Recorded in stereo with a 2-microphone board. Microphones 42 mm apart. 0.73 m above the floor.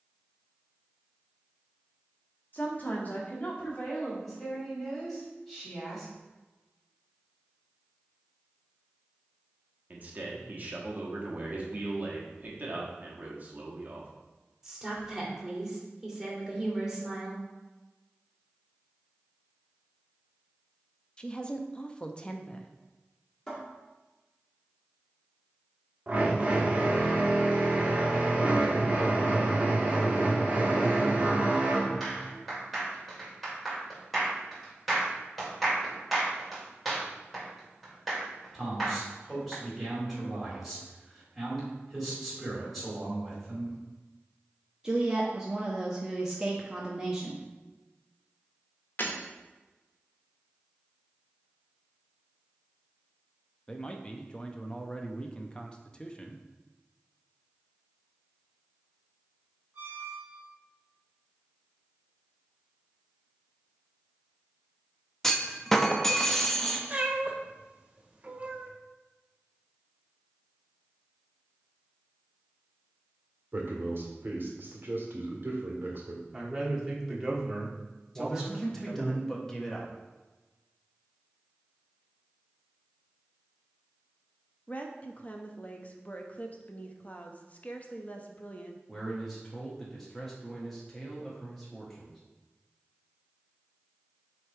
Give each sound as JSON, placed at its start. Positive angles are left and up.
{"t": 2.5, "sound": "a woman speaking", "side_deg": 40, "distance_m": 1.6}
{"t": 4.2, "sound": "a woman speaking", "side_deg": 5, "distance_m": 3.5}
{"t": 9.9, "sound": "a man speaking", "side_deg": -40, "distance_m": 1.3}
{"t": 14.6, "sound": "a woman speaking", "side_deg": -10, "distance_m": 2.5}
{"t": 21.2, "sound": "a woman speaking", "side_deg": 20, "distance_m": 0.6}
{"t": 23.5, "sound": "a cupboard door", "side_deg": 15, "distance_m": 2.0}
{"t": 26.1, "sound": "a drill", "side_deg": -30, "distance_m": 1.9}
{"t": 32.0, "sound": "a clap", "side_deg": 0, "distance_m": 2.0}
{"t": 38.5, "sound": "a man speaking", "side_deg": 0, "distance_m": 3.0}
{"t": 44.8, "sound": "a woman speaking", "side_deg": -15, "distance_m": 0.8}
{"t": 49.0, "sound": "breaking glass", "side_deg": 50, "distance_m": 1.3}
{"t": 53.7, "sound": "a man speaking", "side_deg": 20, "distance_m": 0.6}
{"t": 59.7, "sound": "a squeak", "side_deg": -35, "distance_m": 2.0}
{"t": 65.2, "sound": "a clunk", "side_deg": 10, "distance_m": 0.7}
{"t": 66.9, "sound": "a cat meowing", "side_deg": -30, "distance_m": 0.9}
{"t": 73.5, "sound": "a man speaking", "side_deg": -55, "distance_m": 1.8}
{"t": 76.3, "sound": "a man speaking", "side_deg": -10, "distance_m": 1.7}
{"t": 78.2, "sound": "a man speaking", "side_deg": 10, "distance_m": 1.1}
{"t": 84.7, "sound": "a woman speaking", "side_deg": 35, "distance_m": 0.7}
{"t": 88.9, "sound": "a man speaking", "side_deg": 5, "distance_m": 1.2}